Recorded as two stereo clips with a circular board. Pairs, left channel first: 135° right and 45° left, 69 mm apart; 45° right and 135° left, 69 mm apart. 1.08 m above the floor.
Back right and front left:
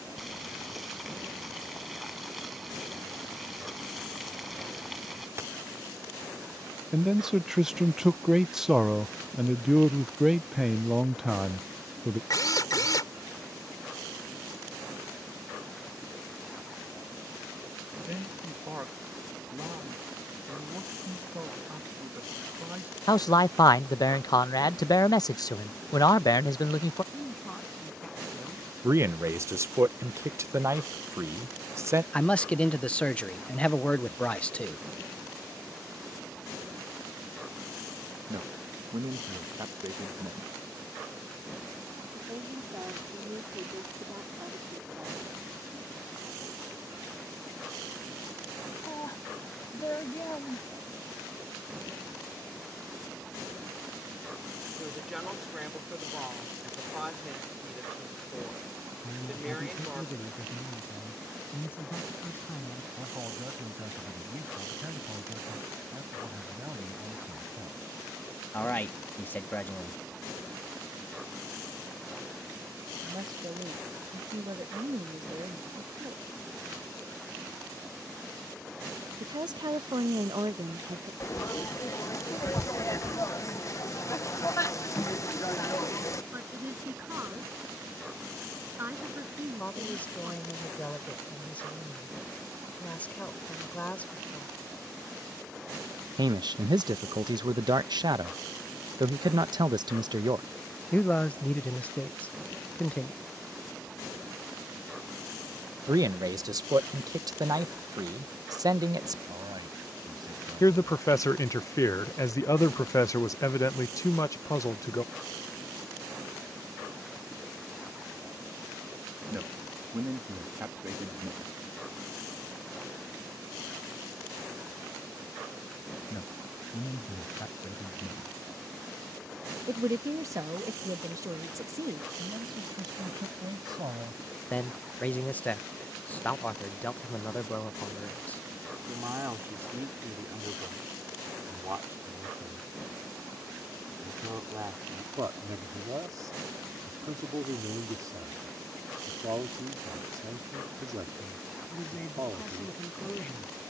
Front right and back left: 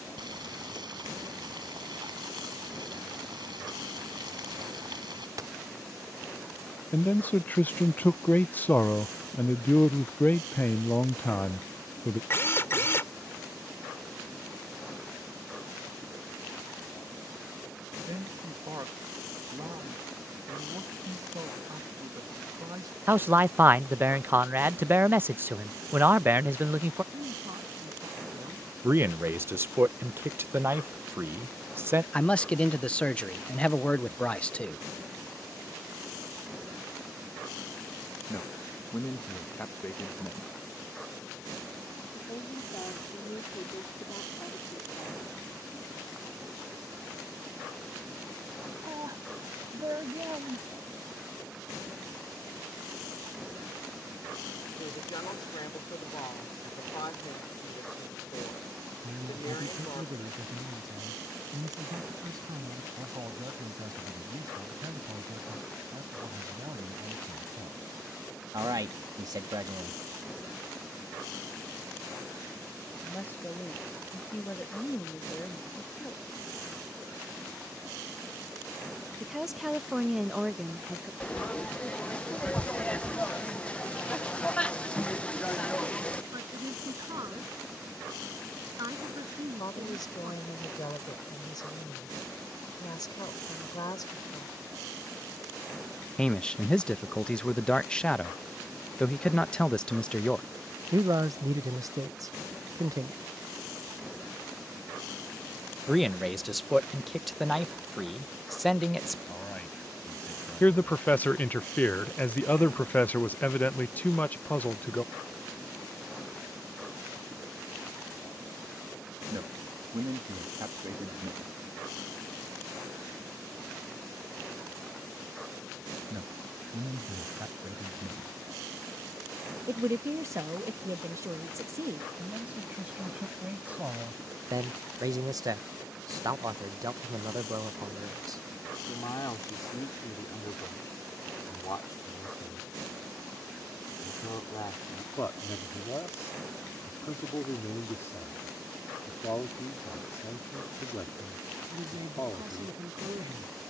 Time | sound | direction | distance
0.2 | boiling | 135° left | ?
5.4 | a dropped coin | 95° left | ?
6.9 | a man speaking | 30° right | ?
12.3 | a drill | 100° right | ?
18.1 | a man speaking | 110° left | ?
23.1 | a man speaking | 165° right | ?
27.1 | a woman speaking | 140° left | ?
28.8 | a man speaking | 85° left | ?
32.1 | a man speaking | 90° right | ?
38.3 | a man speaking | 15° left | ?
42.1 | a woman speaking | 5° right | ?
48.8 | a woman speaking | 175° left | ?
54.8 | a woman speaking | 45° right | ?
59.0 | a man speaking | 165° left | ?
63.0 | a man speaking | 105° left | ?
68.5 | a man speaking | 160° left | ?
73.0 | a woman speaking | 15° left | ?
79.2 | a woman speaking | 50° left | ?
81.2 | frying | 115° right | ?
86.3 | a woman speaking | 105° left | ?
89.6 | a woman speaking | 65° right | ?
96.2 | a man speaking | 35° left | ?
100.9 | a man speaking | 155° left | ?
105.9 | a man speaking | 45° left | ?
109.3 | a man speaking | 25° left | ?
110.6 | a man speaking | 105° right | ?
119.3 | a man speaking | 105° left | ?
126.1 | a man speaking | straight behind | ?
129.7 | a woman speaking | 85° left | ?
132.2 | a man speaking | 65° left | ?
134.5 | a man speaking | 155° left | ?
138.9 | a man speaking | 10° right | ?
145.2 | a man speaking | 5° left | ?
151.7 | a man speaking | 155° left | ?